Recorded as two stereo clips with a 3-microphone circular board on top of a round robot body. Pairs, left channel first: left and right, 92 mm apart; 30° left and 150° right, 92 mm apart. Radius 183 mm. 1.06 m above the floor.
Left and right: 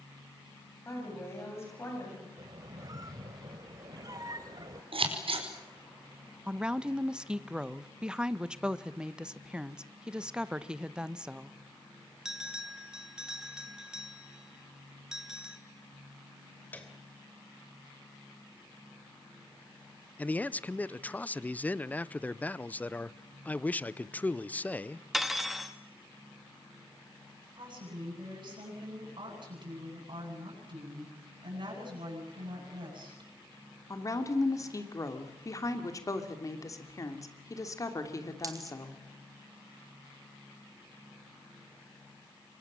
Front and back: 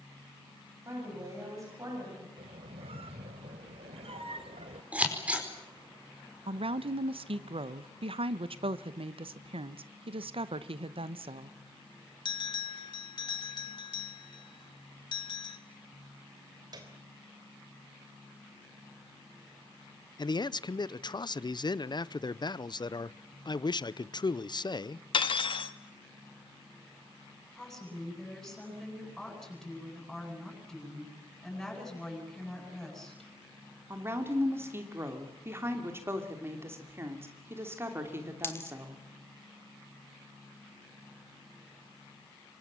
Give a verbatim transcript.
Anyway, I was wondering. On rounding the mesquite grove, behind which both had made disappearance, he discovered he had done so. And the ants commit atrocities in and after their battles that are, I wish I could truly say. Possibly there is something you ought to do and are not doing, and that is why you cannot rest. On rounding the mesquite grove, behind which both had made disappearance, he discovered he had done so.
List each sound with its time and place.
0.8 s a woman speaking: 150° left, 9 m
2.4 s a squeak: 135° right, 1.1 m
4.9 s scissors: 75° right, 4.5 m
6.5 s a woman speaking: 170° right, 0.9 m
12.2 s a bell: 5° right, 0.7 m
16.7 s a piano: 160° left, 3 m
20.2 s a man speaking: 20° left, 0.9 m
25.1 s cutlery clinking: straight ahead, 1.2 m
27.6 s a woman speaking: 55° right, 9.5 m
33.9 s a woman speaking: 145° left, 3 m
38.4 s a dropped coin: 35° right, 1.6 m